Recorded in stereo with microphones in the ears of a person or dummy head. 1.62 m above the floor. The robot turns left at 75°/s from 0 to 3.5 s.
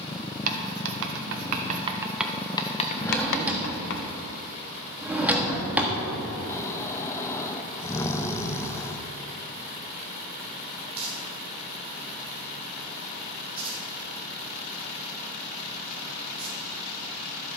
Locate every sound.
0.5 s writing: 45° right (ahead or behind), 1.1 m; by 4.0 s 75° left (ahead or behind), 1.1 m
3.0 s a drawer: 20° left (ahead or behind), 1.4 m; by 5.9 s 10° right (ahead or behind), 1.4 m
6.5 s snoring: 15° left (ahead or behind), 0.7 m
11.0 s crumpling: 30° right (ahead or behind), 3.5 m